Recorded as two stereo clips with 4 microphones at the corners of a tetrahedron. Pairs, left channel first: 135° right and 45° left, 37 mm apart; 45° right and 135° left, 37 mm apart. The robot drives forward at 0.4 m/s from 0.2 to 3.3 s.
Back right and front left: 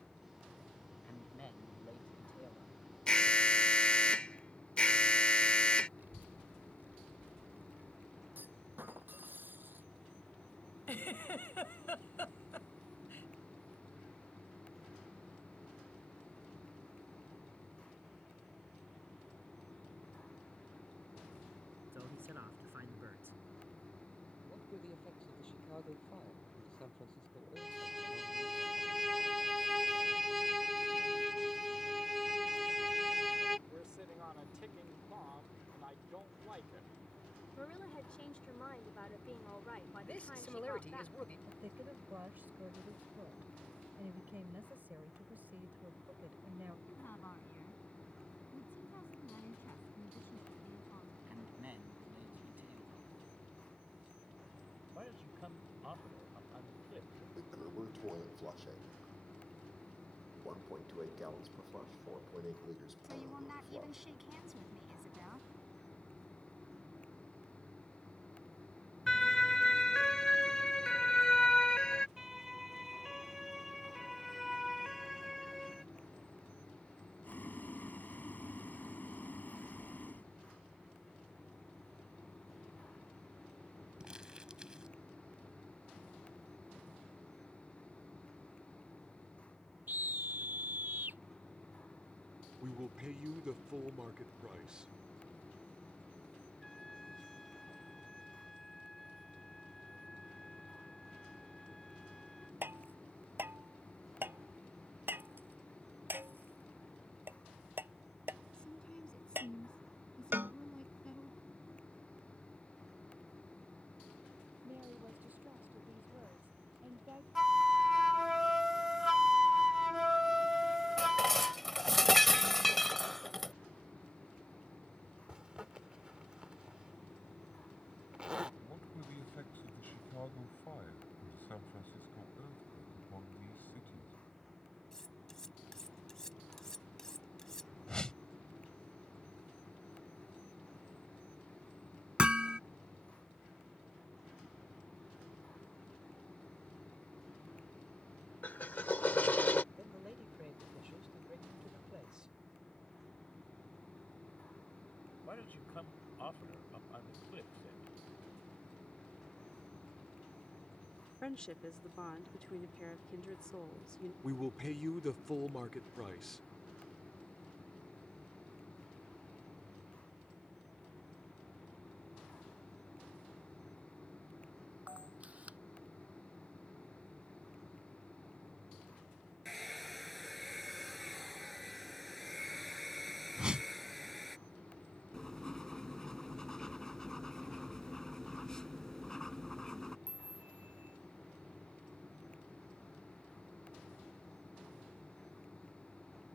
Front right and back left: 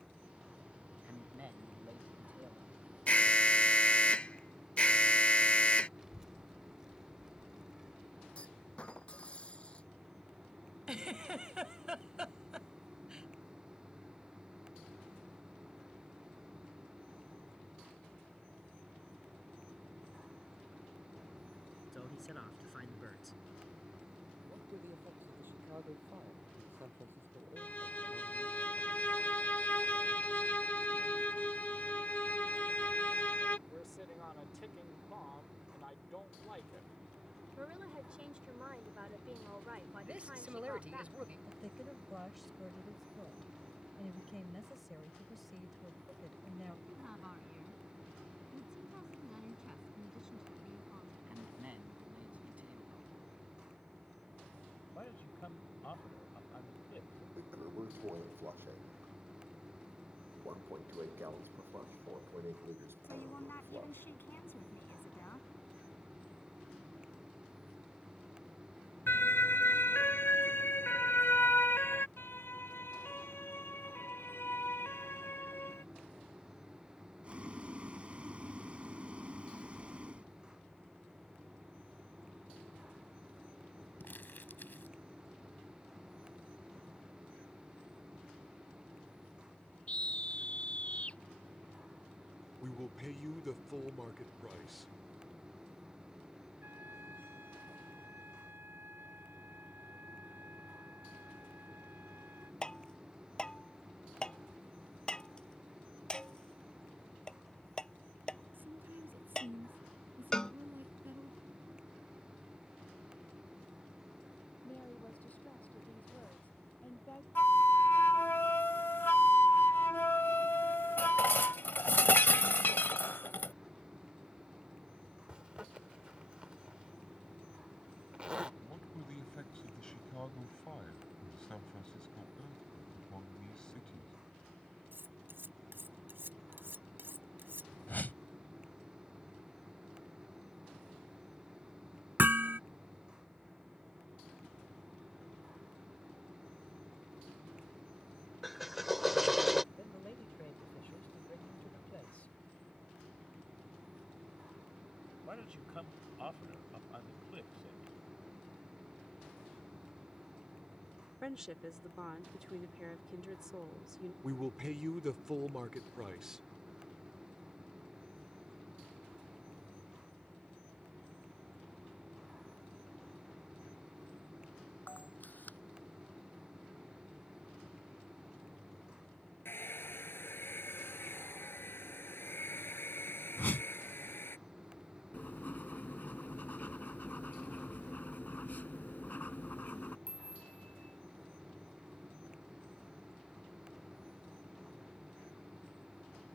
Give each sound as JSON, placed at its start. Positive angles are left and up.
{"t": 1.0, "sound": "a man speaking", "azimuth_deg": 170}
{"t": 3.1, "sound": "an alarm", "azimuth_deg": -75}
{"t": 6.0, "sound": "a child speaking", "azimuth_deg": 65}
{"t": 8.3, "sound": "a clunk", "azimuth_deg": 15}
{"t": 10.9, "sound": "a giggle", "azimuth_deg": -155}
{"t": 21.9, "sound": "a man speaking", "azimuth_deg": 45}
{"t": 24.4, "sound": "a man speaking", "azimuth_deg": 155}
{"t": 27.6, "sound": "a violin", "azimuth_deg": -40}
{"t": 33.7, "sound": "a man speaking", "azimuth_deg": 40}
{"t": 37.5, "sound": "a woman speaking", "azimuth_deg": 175}
{"t": 40.0, "sound": "a man speaking", "azimuth_deg": 180}
{"t": 41.5, "sound": "a woman speaking", "azimuth_deg": 50}
{"t": 46.9, "sound": "a woman speaking", "azimuth_deg": -155}
{"t": 51.3, "sound": "a man speaking", "azimuth_deg": 85}
{"t": 55.0, "sound": "a man speaking", "azimuth_deg": -25}
{"t": 57.4, "sound": "a toilet flushing", "azimuth_deg": 130}
{"t": 63.0, "sound": "a woman speaking", "azimuth_deg": -35}
{"t": 69.1, "sound": "a siren", "azimuth_deg": -60}
{"t": 72.2, "sound": "a siren", "azimuth_deg": -35}
{"t": 77.2, "sound": "boiling", "azimuth_deg": -170}
{"t": 84.0, "sound": "crumpling", "azimuth_deg": -25}
{"t": 89.9, "sound": "a scream", "azimuth_deg": 10}
{"t": 92.6, "sound": "a man speaking", "azimuth_deg": 50}
{"t": 96.6, "sound": "a trumpet", "azimuth_deg": 140}
{"t": 102.6, "sound": "tapping", "azimuth_deg": 20}
{"t": 108.5, "sound": "a woman speaking", "azimuth_deg": 160}
{"t": 110.3, "sound": "a cowbell", "azimuth_deg": 20}
{"t": 114.6, "sound": "a woman speaking", "azimuth_deg": 5}
{"t": 117.3, "sound": "a flute", "azimuth_deg": -35}
{"t": 121.0, "sound": "dishes clattering", "azimuth_deg": -50}
{"t": 125.3, "sound": "a zipper", "azimuth_deg": 95}
{"t": 128.6, "sound": "a man speaking", "azimuth_deg": -110}
{"t": 134.9, "sound": "cutlery clinking", "azimuth_deg": 150}
{"t": 137.9, "sound": "a whoosh", "azimuth_deg": -70}
{"t": 142.2, "sound": "hammering", "azimuth_deg": 105}
{"t": 148.4, "sound": "a drill", "azimuth_deg": -145}
{"t": 149.7, "sound": "a man speaking", "azimuth_deg": -15}
{"t": 155.3, "sound": "a man speaking", "azimuth_deg": -165}
{"t": 161.2, "sound": "a woman speaking", "azimuth_deg": -175}
{"t": 164.2, "sound": "a man speaking", "azimuth_deg": 155}
{"t": 174.9, "sound": "a camera shutter", "azimuth_deg": -5}
{"t": 179.4, "sound": "a hair dryer", "azimuth_deg": -45}
{"t": 183.4, "sound": "a whoosh", "azimuth_deg": -25}
{"t": 185.1, "sound": "writing", "azimuth_deg": -65}
{"t": 190.1, "sound": "a chime", "azimuth_deg": 10}